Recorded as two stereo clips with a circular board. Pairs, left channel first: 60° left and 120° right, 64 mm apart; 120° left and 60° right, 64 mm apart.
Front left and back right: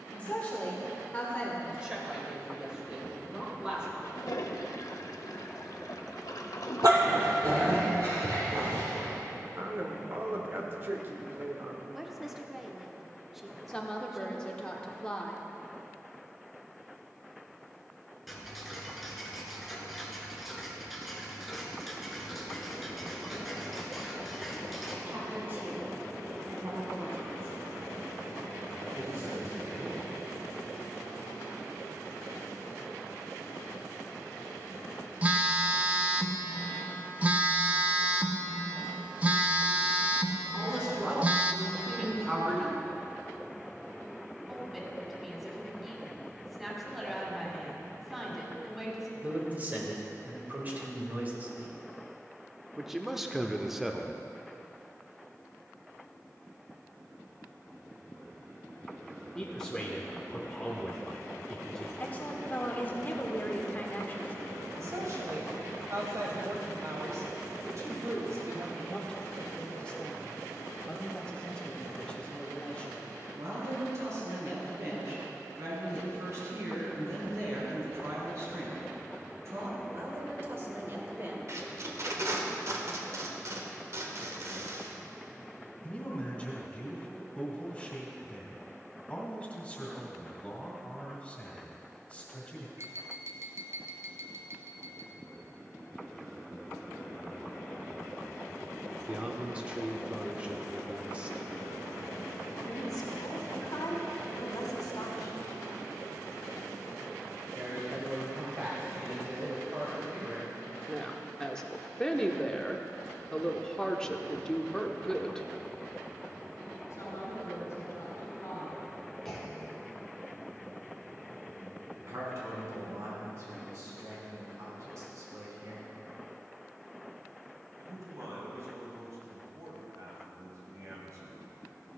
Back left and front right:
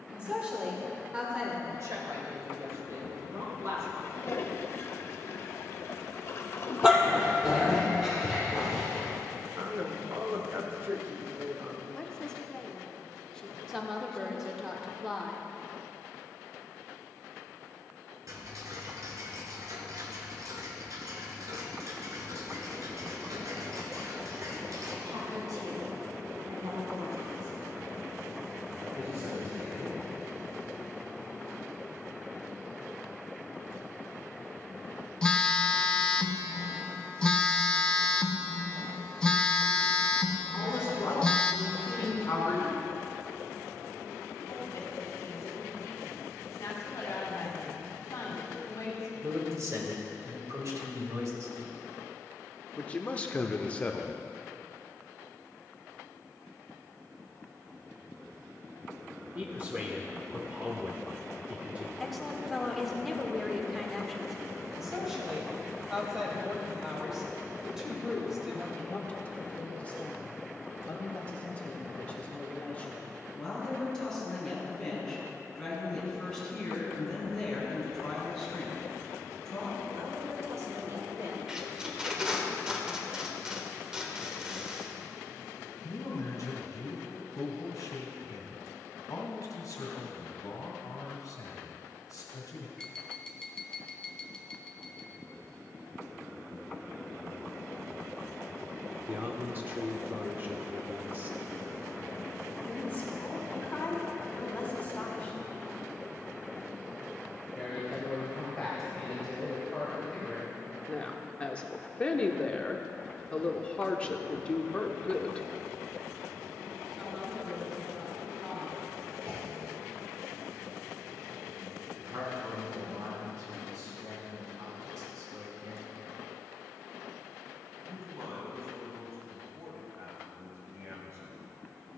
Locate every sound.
0.1 s a woman speaking: 5° left, 1.5 m
1.7 s a woman speaking: 50° right, 2.5 m
4.0 s a toilet flushing: 75° left, 0.7 m
6.8 s a dog barking: 140° right, 4.5 m
9.6 s a man speaking: 90° right, 1.2 m
11.9 s a woman speaking: 165° left, 0.9 m
13.7 s a woman speaking: 10° left, 1.0 m
18.3 s ticking: 30° right, 1.6 m
25.1 s a woman speaking: 65° right, 3.5 m
28.7 s a man speaking: 95° right, 2.5 m
35.2 s a phone buzzing: 175° right, 0.7 m
40.5 s a woman speaking: 165° left, 3.5 m
44.5 s a woman speaking: 155° left, 2.5 m
49.2 s a man speaking: 65° right, 2 m
52.8 s a man speaking: 160° left, 0.8 m
59.4 s a man speaking: 10° right, 0.9 m
62.0 s a woman speaking: 30° left, 1.2 m
64.7 s a woman speaking: 140° right, 2.5 m
68.8 s a man speaking: 105° left, 1.5 m
73.3 s a woman speaking: 160° right, 4 m
79.9 s a woman speaking: 80° right, 1.6 m
81.5 s tape being pulled: 135° right, 1.1 m
85.8 s a man speaking: 130° left, 2 m
92.8 s tapping: 160° right, 1.3 m
99.1 s a man speaking: 75° right, 1.0 m
102.6 s a woman speaking: 55° left, 2 m
107.5 s a man speaking: 160° right, 2.5 m
110.9 s a woman speaking: 120° left, 0.7 m
116.9 s a woman speaking: 35° left, 3.5 m
119.2 s a clunk: 25° right, 2.5 m
122.0 s a man speaking: 85° right, 3.5 m
127.8 s a man speaking: 95° right, 3.5 m